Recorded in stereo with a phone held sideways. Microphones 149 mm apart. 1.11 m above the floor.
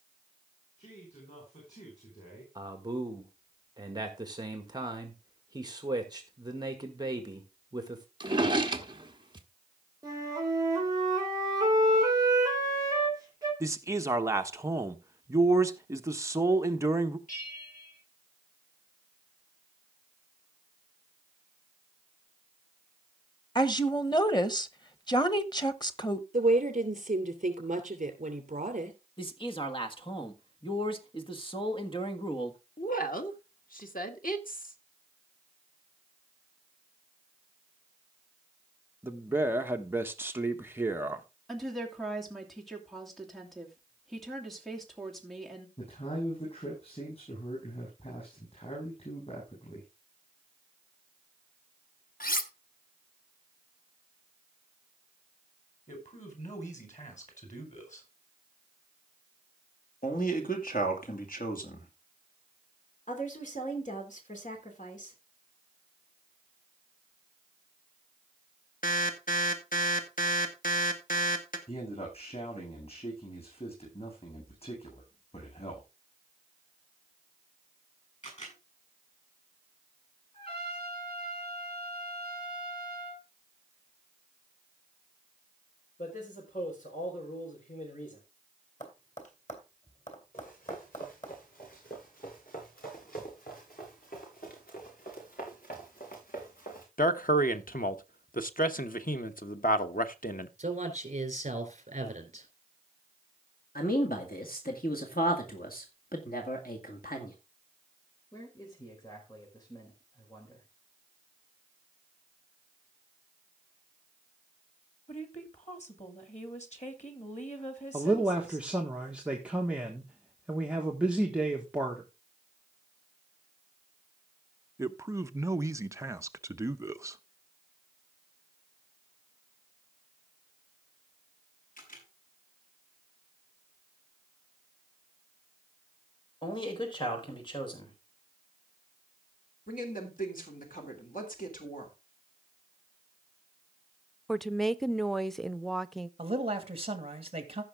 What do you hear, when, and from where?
0.8 s a man speaking: 55° left (ahead or behind), 5 m
2.5 s a man speaking: 30° right (ahead or behind), 1.8 m
8.2 s a drawer: 30° right (ahead or behind), 1.1 m
10.0 s a flute: 25° right (ahead or behind), 3 m
13.6 s a man speaking: 20° right (ahead or behind), 1.2 m
17.3 s a bell: 60° left (ahead or behind), 6.5 m
23.6 s a woman speaking: 30° left (ahead or behind), 1.0 m
26.3 s a woman speaking: 55° right (ahead or behind), 3 m
29.2 s a man speaking: 35° left (ahead or behind), 1.6 m
32.8 s a woman speaking: 70° left (ahead or behind), 1.7 m
39.0 s a man speaking: 15° right (ahead or behind), 1.3 m
41.5 s a woman speaking: centre (ahead or behind), 2.5 m
45.8 s a man speaking: 45° left (ahead or behind), 7 m
52.2 s cutlery clinking: 75° left (ahead or behind), 1.0 m
55.9 s a man speaking: 55° left (ahead or behind), 4.5 m
60.0 s a man speaking: 70° left (ahead or behind), 2.5 m
63.1 s a woman speaking: 60° left (ahead or behind), 3 m
68.8 s an alarm: 70° left (ahead or behind), 1.8 m
71.7 s a man speaking: 45° left (ahead or behind), 9.5 m
78.2 s a camera shutter: 55° left (ahead or behind), 8 m
80.3 s a trumpet: 50° left (ahead or behind), 6.5 m
86.0 s a man speaking: 65° left (ahead or behind), 4.5 m
88.8 s tapping: 55° left (ahead or behind), 2.5 m
90.3 s running footsteps: 70° left (ahead or behind), 7.5 m
97.0 s a man speaking: 70° left (ahead or behind), 1.0 m
100.6 s a man speaking: 50° right (ahead or behind), 4 m
103.8 s a man speaking: 80° left, 1.9 m
108.3 s a man speaking: 25° left (ahead or behind), 4 m
115.1 s a woman speaking: 50° left (ahead or behind), 2.5 m
117.9 s a man speaking: 10° right (ahead or behind), 1.5 m
124.8 s a man speaking: 20° right (ahead or behind), 0.7 m
131.8 s a camera shutter: 70° left (ahead or behind), 5.5 m
136.4 s a man speaking: 35° left (ahead or behind), 4 m
139.7 s a woman speaking: 65° left (ahead or behind), 3 m
144.3 s a woman speaking: centre (ahead or behind), 0.5 m
146.2 s a man speaking: 40° right (ahead or behind), 2 m